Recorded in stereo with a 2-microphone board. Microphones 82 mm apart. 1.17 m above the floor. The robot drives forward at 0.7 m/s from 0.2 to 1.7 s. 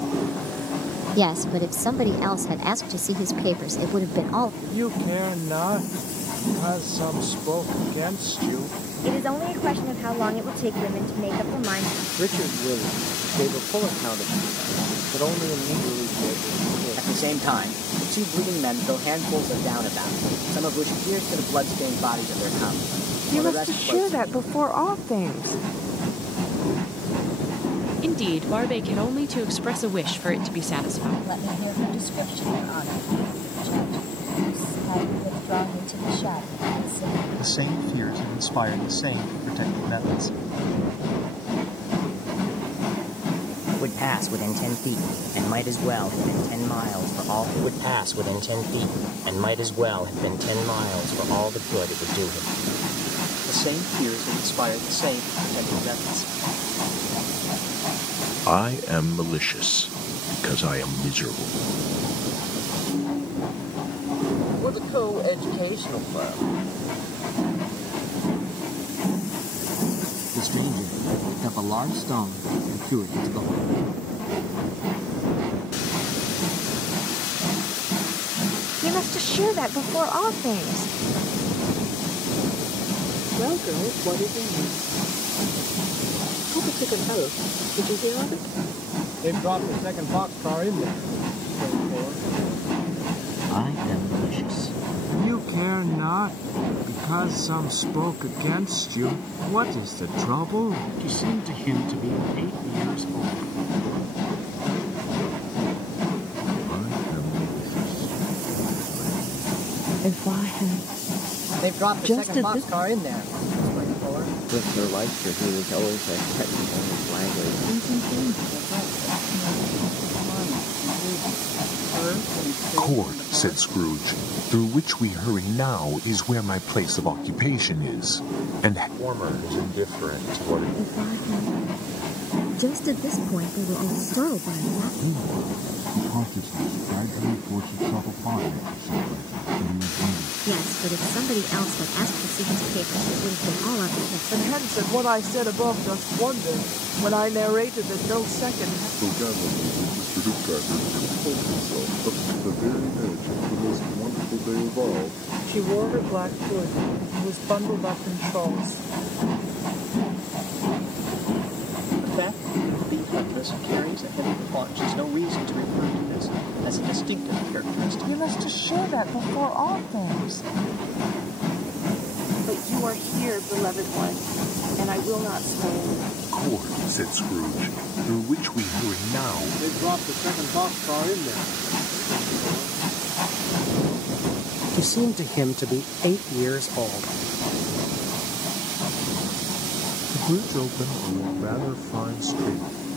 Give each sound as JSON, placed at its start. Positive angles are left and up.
{"t": 1.2, "sound": "a woman speaking", "side_deg": -55}
{"t": 4.6, "sound": "a man speaking", "side_deg": -75}
{"t": 9.1, "sound": "a woman speaking", "side_deg": -20}
{"t": 12.2, "sound": "a man speaking", "side_deg": 30}
{"t": 17.0, "sound": "a man speaking", "side_deg": -50}
{"t": 23.3, "sound": "a woman speaking", "side_deg": 20}
{"t": 28.0, "sound": "a woman speaking", "side_deg": -5}
{"t": 31.2, "sound": "a woman speaking", "side_deg": 80}
{"t": 37.4, "sound": "a man speaking", "side_deg": 55}
{"t": 43.7, "sound": "a man speaking", "side_deg": 40}
{"t": 47.5, "sound": "a man speaking", "side_deg": -75}
{"t": 53.5, "sound": "a man speaking", "side_deg": -75}
{"t": 58.5, "sound": "a man speaking", "side_deg": 15}
{"t": 64.6, "sound": "a woman speaking", "side_deg": 75}
{"t": 70.3, "sound": "a man speaking", "side_deg": -55}
{"t": 78.8, "sound": "a woman speaking", "side_deg": 10}
{"t": 83.4, "sound": "a woman speaking", "side_deg": -30}
{"t": 86.5, "sound": "a woman speaking", "side_deg": 75}
{"t": 89.2, "sound": "a man speaking", "side_deg": -20}
{"t": 93.5, "sound": "a man speaking", "side_deg": 5}
{"t": 95.1, "sound": "a man speaking", "side_deg": -50}
{"t": 101.0, "sound": "a man speaking", "side_deg": 10}
{"t": 106.6, "sound": "a man speaking", "side_deg": 65}
{"t": 110.0, "sound": "a woman speaking", "side_deg": 20}
{"t": 111.6, "sound": "a man speaking", "side_deg": -45}
{"t": 114.5, "sound": "a man speaking", "side_deg": 55}
{"t": 117.7, "sound": "a woman speaking", "side_deg": -5}
{"t": 122.8, "sound": "a man speaking", "side_deg": 50}
{"t": 129.0, "sound": "a man speaking", "side_deg": -70}
{"t": 130.8, "sound": "a woman speaking", "side_deg": 35}
{"t": 135.0, "sound": "a man speaking", "side_deg": -70}
{"t": 140.5, "sound": "a woman speaking", "side_deg": 30}
{"t": 144.3, "sound": "a woman speaking", "side_deg": -45}
{"t": 149.0, "sound": "a man speaking", "side_deg": -35}
{"t": 155.5, "sound": "a woman speaking", "side_deg": -30}
{"t": 162.0, "sound": "a man speaking", "side_deg": -80}
{"t": 168.1, "sound": "a woman speaking", "side_deg": 60}
{"t": 172.5, "sound": "a woman speaking", "side_deg": -20}
{"t": 176.3, "sound": "a man speaking", "side_deg": 30}
{"t": 179.6, "sound": "a man speaking", "side_deg": -60}
{"t": 184.7, "sound": "a man speaking", "side_deg": 45}
{"t": 190.1, "sound": "a man speaking", "side_deg": -45}